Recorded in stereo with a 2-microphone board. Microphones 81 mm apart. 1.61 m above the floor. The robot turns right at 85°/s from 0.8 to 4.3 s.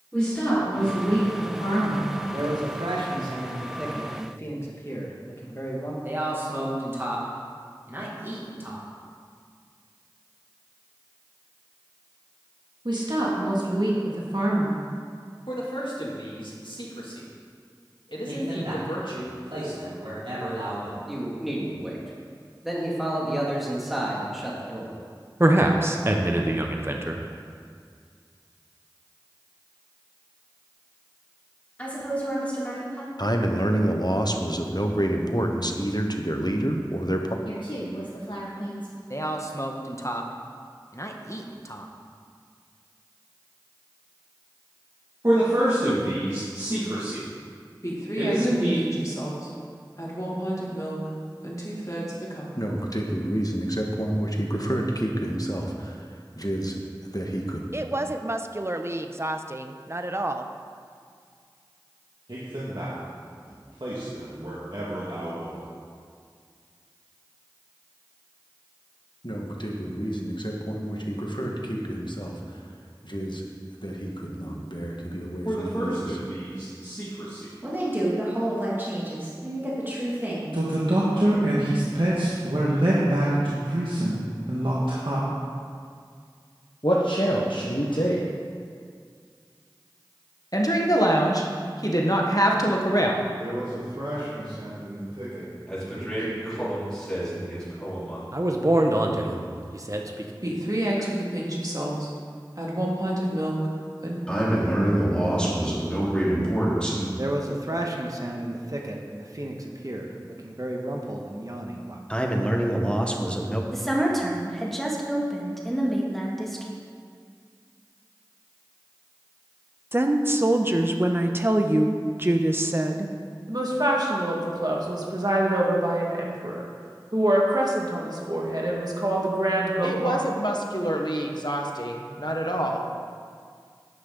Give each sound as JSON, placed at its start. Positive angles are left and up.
{"t": 0.1, "sound": "a woman speaking", "azimuth_deg": 10, "distance_m": 4.5}
{"t": 2.3, "sound": "a man speaking", "azimuth_deg": -135, "distance_m": 1.9}
{"t": 6.0, "sound": "a man speaking", "side_deg": -30, "distance_m": 2.5}
{"t": 12.8, "sound": "a woman speaking", "side_deg": -65, "distance_m": 2.0}
{"t": 15.5, "sound": "a man speaking", "side_deg": 80, "distance_m": 2.5}
{"t": 18.3, "sound": "a man speaking", "side_deg": -85, "distance_m": 4.0}
{"t": 21.1, "sound": "a man speaking", "side_deg": 0, "distance_m": 2.5}
{"t": 25.4, "sound": "a man speaking", "side_deg": -30, "distance_m": 0.8}
{"t": 31.8, "sound": "a woman speaking", "side_deg": 15, "distance_m": 3.5}
{"t": 33.2, "sound": "a man speaking", "side_deg": 55, "distance_m": 1.0}
{"t": 37.5, "sound": "a woman speaking", "side_deg": 85, "distance_m": 1.6}
{"t": 39.1, "sound": "a man speaking", "side_deg": 40, "distance_m": 1.1}
{"t": 45.2, "sound": "a man speaking", "side_deg": -40, "distance_m": 2.5}
{"t": 47.8, "sound": "a woman speaking", "side_deg": 40, "distance_m": 2.5}
{"t": 52.6, "sound": "a man speaking", "side_deg": 50, "distance_m": 1.4}
{"t": 57.7, "sound": "a woman speaking", "side_deg": -30, "distance_m": 0.6}
{"t": 62.3, "sound": "a man speaking", "side_deg": -70, "distance_m": 1.9}
{"t": 69.2, "sound": "a man speaking", "side_deg": 75, "distance_m": 1.6}
{"t": 75.5, "sound": "a man speaking", "side_deg": 35, "distance_m": 2.0}
{"t": 77.6, "sound": "a woman speaking", "side_deg": -25, "distance_m": 2.5}
{"t": 80.5, "sound": "a man speaking", "side_deg": -80, "distance_m": 1.7}
{"t": 86.8, "sound": "a man speaking", "side_deg": 90, "distance_m": 1.1}
{"t": 90.5, "sound": "a woman speaking", "side_deg": 45, "distance_m": 1.4}
{"t": 93.4, "sound": "a man speaking", "side_deg": -70, "distance_m": 4.5}
{"t": 95.7, "sound": "a man speaking", "side_deg": 10, "distance_m": 4.0}
{"t": 98.3, "sound": "a man speaking", "side_deg": -45, "distance_m": 1.1}
{"t": 100.4, "sound": "a woman speaking", "side_deg": -50, "distance_m": 2.0}
{"t": 104.3, "sound": "a man speaking", "side_deg": 10, "distance_m": 3.0}
{"t": 107.2, "sound": "a man speaking", "side_deg": -45, "distance_m": 1.2}
{"t": 112.1, "sound": "a man speaking", "side_deg": 15, "distance_m": 1.2}
{"t": 113.7, "sound": "a woman speaking", "side_deg": 5, "distance_m": 1.9}
{"t": 119.9, "sound": "a woman speaking", "side_deg": -25, "distance_m": 0.8}
{"t": 123.5, "sound": "a woman speaking", "side_deg": -55, "distance_m": 1.8}
{"t": 129.8, "sound": "a woman speaking", "side_deg": 65, "distance_m": 1.2}